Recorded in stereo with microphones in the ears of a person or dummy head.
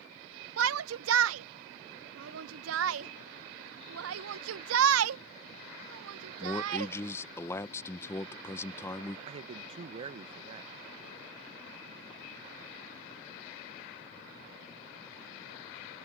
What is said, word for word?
Why won't you die? Why won't you die? Why won't you die? Why won't you die? More ages elapsed until at the present time we... I have been too wary for that.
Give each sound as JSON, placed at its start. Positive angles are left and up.
{"t": 0.6, "sound": "a shout", "side_deg": -75}
{"t": 6.4, "sound": "a man speaking", "side_deg": 15}
{"t": 9.3, "sound": "a man speaking", "side_deg": -30}